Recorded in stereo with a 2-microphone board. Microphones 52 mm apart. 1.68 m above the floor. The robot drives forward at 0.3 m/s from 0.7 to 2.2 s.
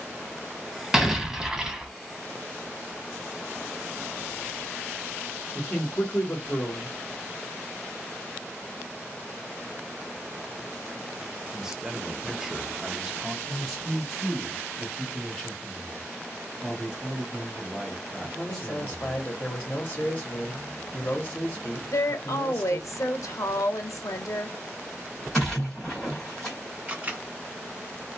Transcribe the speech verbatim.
It came quickly but thoroughly. Instead of a picture, I was caught in a scheme too, the people were checking them out, while they tried to bring the life back. Once satisfied that there was no serious wound, he rose to his feet. They're always so tall and slender.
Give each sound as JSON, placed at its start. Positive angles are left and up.
{"t": 0.9, "sound": "an explosion", "side_deg": -10, "distance_m": 0.8}
{"t": 5.5, "sound": "a man speaking", "side_deg": 25, "distance_m": 1.3}
{"t": 11.5, "sound": "a man speaking", "side_deg": -10, "distance_m": 0.6}
{"t": 13.5, "sound": "a man speaking", "side_deg": 5, "distance_m": 1.9}
{"t": 18.2, "sound": "a man speaking", "side_deg": 35, "distance_m": 1.1}
{"t": 21.9, "sound": "a woman speaking", "side_deg": 85, "distance_m": 0.7}
{"t": 25.3, "sound": "a splash", "side_deg": 5, "distance_m": 2.0}
{"t": 26.9, "sound": "a camera shutter", "side_deg": -30, "distance_m": 1.1}